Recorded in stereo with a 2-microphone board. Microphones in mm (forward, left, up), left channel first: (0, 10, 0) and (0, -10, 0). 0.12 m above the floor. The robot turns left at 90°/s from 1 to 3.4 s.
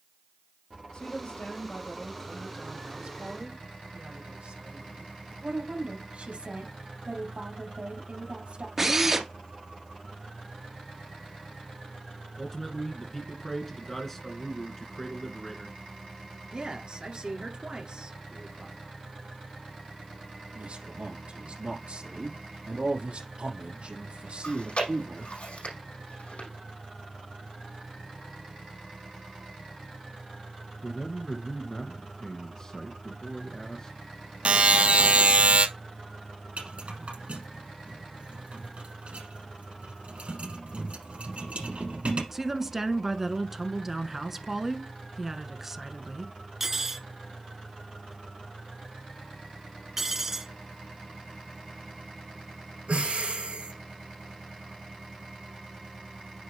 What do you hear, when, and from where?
0.9 s a woman speaking: 115° left, 4 m; by 5.1 s 100° right, 4 m
5.4 s a woman speaking: 65° right (ahead or behind), 3.5 m
8.8 s a drill: 10° right (ahead or behind), 2.0 m
12.4 s a man speaking: 15° left (ahead or behind), 1.9 m
16.5 s a man speaking: 45° right (ahead or behind), 2 m
20.6 s a man speaking: 55° right (ahead or behind), 4 m
24.4 s chewing: 75° left (ahead or behind), 4.5 m
30.8 s a man speaking: 30° left (ahead or behind), 1.2 m
34.5 s a buzzer: 75° right (ahead or behind), 0.9 m
36.6 s a rattle: 70° right (ahead or behind), 4.5 m
42.3 s a woman speaking: 15° right (ahead or behind), 1.0 m
46.6 s cutlery clinking: 15° right (ahead or behind), 0.8 m
52.9 s breathing: 70° right (ahead or behind), 5 m